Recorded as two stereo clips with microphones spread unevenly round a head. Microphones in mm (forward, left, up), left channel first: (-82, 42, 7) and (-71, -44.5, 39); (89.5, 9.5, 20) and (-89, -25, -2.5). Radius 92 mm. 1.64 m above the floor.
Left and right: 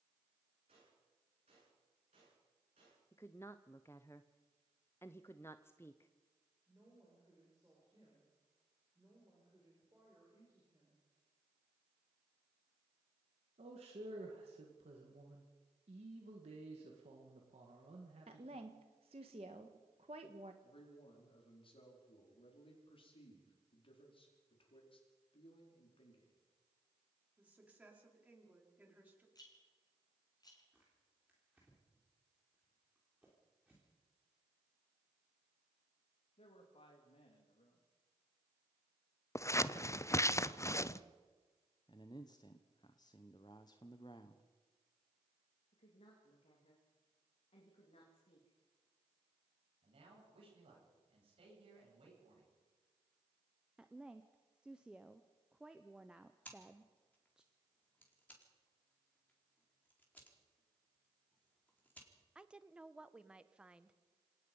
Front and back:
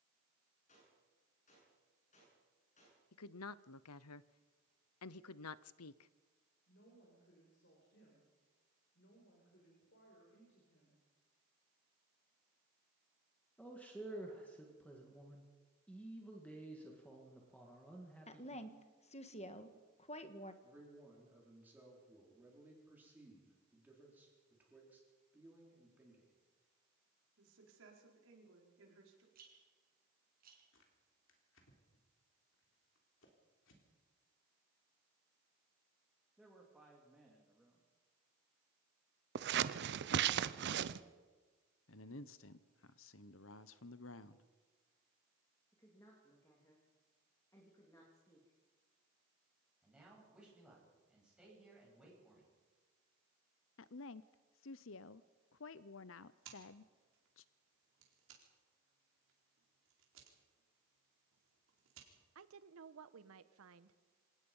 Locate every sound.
0.7 s a gunshot: 40° right, 8.5 m
3.1 s a woman speaking: 25° left, 0.6 m
6.7 s a woman speaking: 15° right, 5 m
13.6 s a man speaking: 70° right, 2 m
18.3 s a woman speaking: 45° right, 1.5 m
20.6 s a man speaking: 110° left, 4.5 m
27.4 s a woman speaking: 155° right, 5 m
29.4 s a rattle: 145° left, 5 m
30.7 s tearing paper: 5° right, 3.5 m
36.4 s a man speaking: 105° left, 2.5 m
39.4 s scissors: 155° left, 0.7 m
41.9 s a man speaking: 30° left, 0.8 m
45.7 s a woman speaking: 85° left, 3 m
49.8 s a man speaking: 85° right, 9.5 m
53.8 s a woman speaking: straight ahead, 0.5 m
56.5 s scissors: 170° left, 4.5 m
62.4 s a woman speaking: 155° right, 1.1 m